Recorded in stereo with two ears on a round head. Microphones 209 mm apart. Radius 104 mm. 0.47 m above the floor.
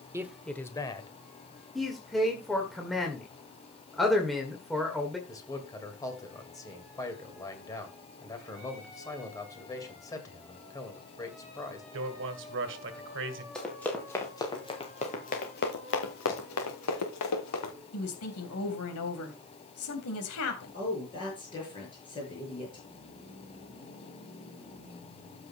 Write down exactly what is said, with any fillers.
if it is bad. He is paid for commanding, other men for obeying. This woodcutter halted on seeing Fido lying down, and after a moment of silent observation, said to him in a tone of great surprise. Joe at once rushed like a crazy. He was thinking over and over, something has happened. Oh, that's different, said the idiot.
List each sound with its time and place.
0.1 s a man speaking: 15° right (ahead or behind), 1.1 m; by 1.2 s 25° left (ahead or behind), 2.0 m
1.8 s a man speaking: centre (ahead or behind), 1.9 m
5.3 s a man speaking: 15° left (ahead or behind), 2.5 m
11.9 s a man speaking: 55° right (ahead or behind), 1.8 m
13.6 s running footsteps: 5° left (ahead or behind), 4.5 m; by 17.8 s 80° left, 4.5 m
17.9 s a woman speaking: 70° left (ahead or behind), 3 m
20.7 s a woman speaking: 20° left (ahead or behind), 7.5 m